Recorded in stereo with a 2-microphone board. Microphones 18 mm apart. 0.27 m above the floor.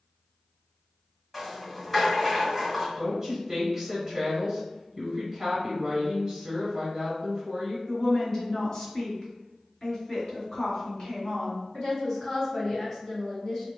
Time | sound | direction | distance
1.3 | a rattle | 10° left (ahead or behind) | 1.6 m
3.0 | a woman speaking | 20° right (ahead or behind) | 1.2 m
7.9 | a woman speaking | 45° left (ahead or behind) | 1.8 m
11.7 | a woman speaking | 45° left (ahead or behind) | 1.8 m